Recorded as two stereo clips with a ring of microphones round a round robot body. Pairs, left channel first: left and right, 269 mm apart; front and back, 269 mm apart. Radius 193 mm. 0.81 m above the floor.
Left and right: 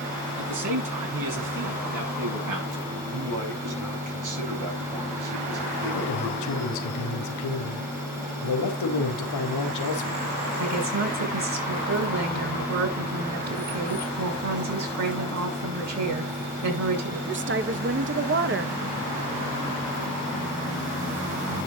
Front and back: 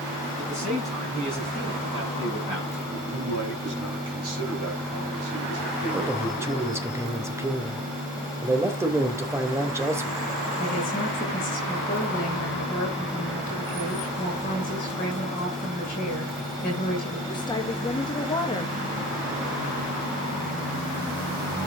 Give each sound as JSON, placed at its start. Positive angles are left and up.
{"t": 0.4, "sound": "a man speaking", "azimuth_deg": -110, "distance_m": 7.5}
{"t": 2.9, "sound": "a man speaking", "azimuth_deg": -130, "distance_m": 4.0}
{"t": 5.9, "sound": "a man speaking", "azimuth_deg": 100, "distance_m": 2.5}
{"t": 10.6, "sound": "a woman speaking", "azimuth_deg": -70, "distance_m": 7.0}
{"t": 17.3, "sound": "a woman speaking", "azimuth_deg": -70, "distance_m": 1.2}